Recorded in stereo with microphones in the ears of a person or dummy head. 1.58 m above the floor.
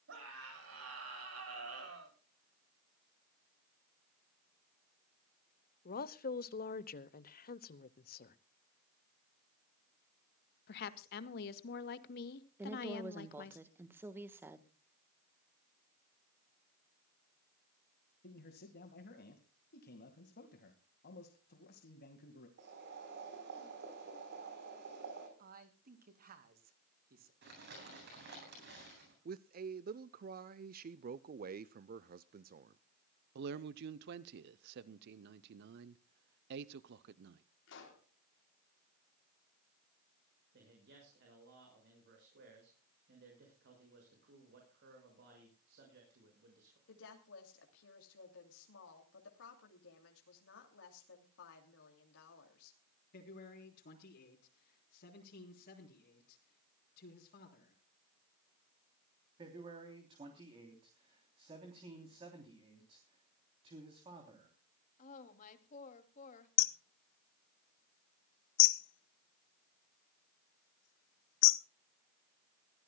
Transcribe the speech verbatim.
Rothville is larger and handsomer than CERN. Perhaps Emily is more like me then than I am was like unbolted, my... and Sylvia said, Seeing her sit down by her aunt, he came up and spoke to her, almost thrusting Vancouver. I think it has, he said. With a little cry, she broke away from her husband's arm. Palermo, June twentieth, seventeen ninety-nine, eight o'clock at night. They had guessed at a law of inverse squares, and their difficulty was to prove what curve a body subject to it would describe. The death list appears to have been small, but the property damage was not less than five million dollars. February twenty-eighth, seventeen seventy-eight, to his father. February twenty-eighth, seventeen seventy-eight, to his father. Oh, my poor, poor...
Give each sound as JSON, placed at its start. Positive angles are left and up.
{"t": 0.1, "sound": "a scream", "side_deg": -85, "distance_m": 9.0}
{"t": 5.8, "sound": "a woman speaking", "side_deg": 45, "distance_m": 0.8}
{"t": 10.7, "sound": "a woman speaking", "side_deg": 60, "distance_m": 1.6}
{"t": 12.6, "sound": "a woman speaking", "side_deg": -10, "distance_m": 1.4}
{"t": 18.2, "sound": "a man speaking", "side_deg": 50, "distance_m": 2.0}
{"t": 22.6, "sound": "boiling", "side_deg": -65, "distance_m": 4.5}
{"t": 25.4, "sound": "a man speaking", "side_deg": -50, "distance_m": 2.5}
{"t": 27.4, "sound": "crumpling", "side_deg": -60, "distance_m": 9.0}
{"t": 29.2, "sound": "a man speaking", "side_deg": -45, "distance_m": 0.5}
{"t": 33.4, "sound": "a man speaking", "side_deg": -55, "distance_m": 0.7}
{"t": 37.7, "sound": "a pop", "side_deg": 65, "distance_m": 4.5}
{"t": 40.5, "sound": "a man speaking", "side_deg": -60, "distance_m": 6.0}
{"t": 46.9, "sound": "a woman speaking", "side_deg": 80, "distance_m": 2.5}
{"t": 53.1, "sound": "a man speaking", "side_deg": 60, "distance_m": 3.5}
{"t": 59.4, "sound": "a man speaking", "side_deg": -25, "distance_m": 3.5}
{"t": 65.0, "sound": "a woman speaking", "side_deg": 50, "distance_m": 2.5}
{"t": 66.6, "sound": "hammering", "side_deg": 70, "distance_m": 1.3}